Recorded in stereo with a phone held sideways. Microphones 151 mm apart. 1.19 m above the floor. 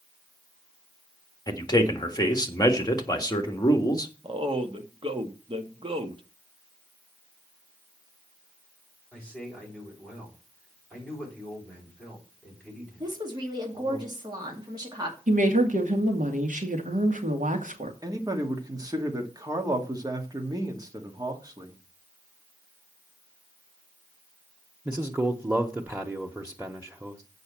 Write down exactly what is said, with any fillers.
Had you taken her face and measured it by certain rules? Oh, the goat, the goat. I say I knew it well. I knew what the old man felt and pitied him. This was really a gorgeous salon from Chicago. He made her give him the money she had earned from the waxwork. Anybody would consider that Karloff was after me instead of Hawksley. Missus Gold loved the patio of her Spanish host.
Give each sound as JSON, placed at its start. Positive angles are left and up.
{"t": 1.5, "sound": "a man speaking", "side_deg": 25, "distance_m": 1.8}
{"t": 4.2, "sound": "a man speaking", "side_deg": -35, "distance_m": 1.8}
{"t": 9.1, "sound": "a man speaking", "side_deg": 5, "distance_m": 6.5}
{"t": 13.0, "sound": "a woman speaking", "side_deg": -30, "distance_m": 2.5}
{"t": 15.3, "sound": "a woman speaking", "side_deg": -60, "distance_m": 2.5}
{"t": 18.0, "sound": "a man speaking", "side_deg": -25, "distance_m": 2.0}
{"t": 24.9, "sound": "a man speaking", "side_deg": -10, "distance_m": 1.1}